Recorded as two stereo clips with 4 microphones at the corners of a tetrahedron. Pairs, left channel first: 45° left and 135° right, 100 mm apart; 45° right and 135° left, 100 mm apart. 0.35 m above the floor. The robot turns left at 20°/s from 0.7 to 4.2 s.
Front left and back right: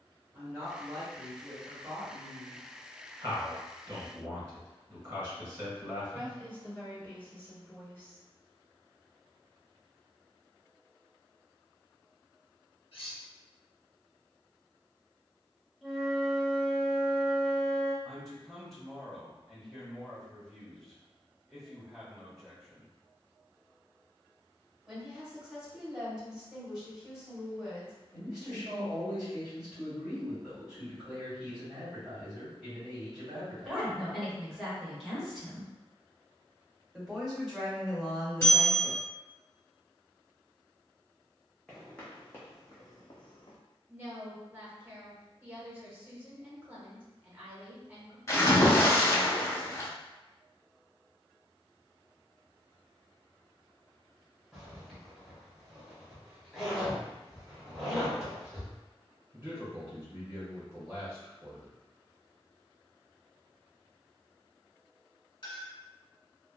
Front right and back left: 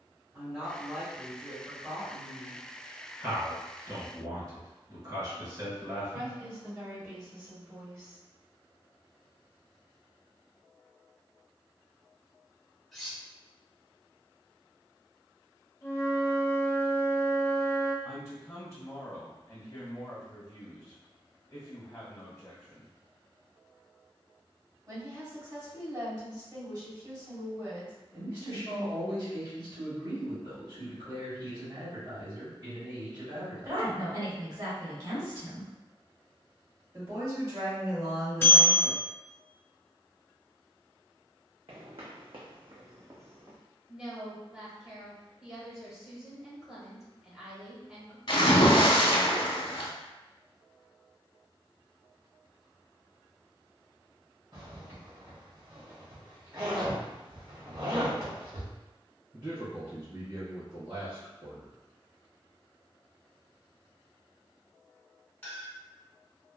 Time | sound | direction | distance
0.3 | a woman speaking | 175° right | 1.4 m
3.2 | a man speaking | 175° right | 1.6 m
6.1 | a woman speaking | 105° left | 1.7 m
12.9 | cutlery clinking | 40° left | 0.8 m
15.8 | a flute | 50° right | 0.6 m
18.1 | a man speaking | 45° right | 1.1 m
24.9 | a woman speaking | 145° left | 1.8 m
28.1 | a man speaking | 140° left | 1.9 m
33.6 | a woman speaking | 140° left | 1.3 m
36.9 | a woman speaking | 140° left | 1.5 m
38.4 | a bell | 5° left | 1.7 m
41.7 | footsteps | 130° left | 1.2 m
43.9 | a woman speaking | 160° right | 0.9 m
48.3 | a splash | 15° right | 0.6 m
54.5 | a zipper | 135° left | 1.3 m
59.3 | a man speaking | 165° left | 1.4 m
65.4 | a clink | 25° left | 1.6 m